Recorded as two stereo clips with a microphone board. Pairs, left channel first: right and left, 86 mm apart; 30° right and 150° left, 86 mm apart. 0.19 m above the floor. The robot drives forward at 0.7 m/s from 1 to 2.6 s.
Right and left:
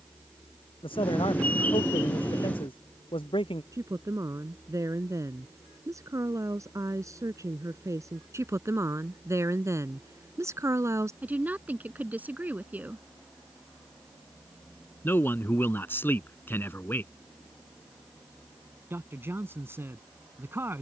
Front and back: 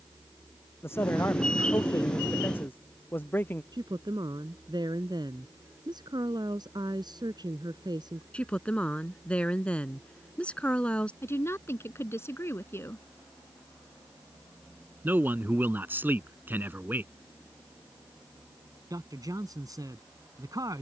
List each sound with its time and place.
0.8 s a man speaking: 95° right; by 3.6 s 100° right
3.7 s a woman speaking: 135° left
8.3 s a woman speaking: 45° left
11.2 s a woman speaking: 20° left
15.0 s a man speaking: 150° right
18.9 s a man speaking: 140° left